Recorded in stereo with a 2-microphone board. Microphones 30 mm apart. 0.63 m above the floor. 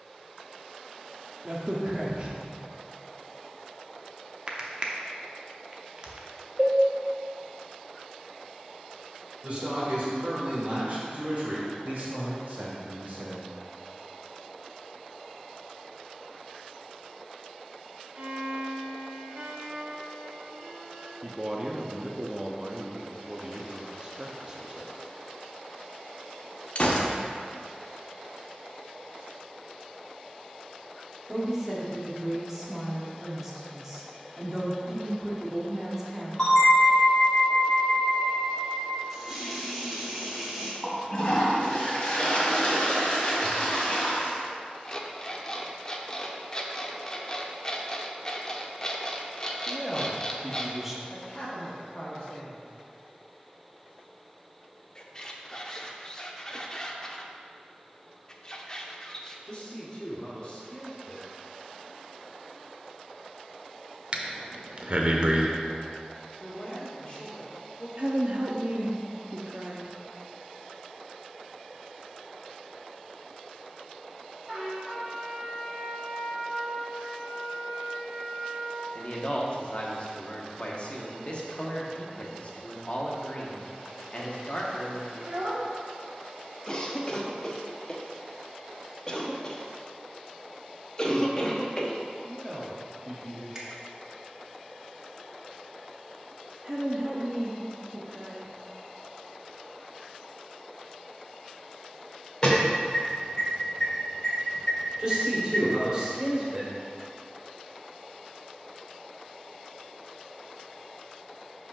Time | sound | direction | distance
1.4 | a crack | 35° right (ahead or behind) | 0.7 m
6.6 | a cowbell | 30° right (ahead or behind) | 1.3 m
9.4 | a man speaking | 45° right (ahead or behind) | 2 m
11.8 | a man speaking | 60° right (ahead or behind) | 2.5 m
18.2 | a violin | 50° right (ahead or behind) | 0.6 m
21.2 | a man speaking | 25° right (ahead or behind) | 0.5 m
26.8 | a gunshot | 45° left (ahead or behind) | 0.7 m
31.3 | a woman speaking | 15° right (ahead or behind) | 1.2 m
36.4 | a bell | 25° left (ahead or behind) | 1.7 m
39.1 | a running tap | 15° right (ahead or behind) | 1.2 m
40.8 | a toilet flushing | 30° left (ahead or behind) | 1.6 m
44.9 | an alarm clock | 20° left (ahead or behind) | 0.5 m
49.7 | a man speaking | 10° right (ahead or behind) | 0.8 m
51.1 | a man speaking | 35° left (ahead or behind) | 1.2 m
55.0 | a squeak | 20° left (ahead or behind) | 0.5 m
59.5 | a man speaking | 35° left (ahead or behind) | 1.4 m
64.1 | breathing | 35° right (ahead or behind) | 0.6 m
66.4 | a woman speaking | 35° left (ahead or behind) | 2 m
68.0 | a woman speaking | 40° right (ahead or behind) | 0.7 m
74.5 | a trumpet | 20° right (ahead or behind) | 1.1 m
79.0 | a man speaking | 40° left (ahead or behind) | 0.9 m
85.2 | a child speaking | 45° right (ahead or behind) | 1.2 m
86.7 | a cough | 25° left (ahead or behind) | 0.7 m
92.2 | a man speaking | 20° right (ahead or behind) | 1.0 m
93.5 | a finger snap | 20° right (ahead or behind) | 1.0 m
96.6 | a woman speaking | 15° right (ahead or behind) | 0.7 m
102.4 | an alarm | 25° left (ahead or behind) | 1.4 m
105.0 | a man speaking | 30° right (ahead or behind) | 2 m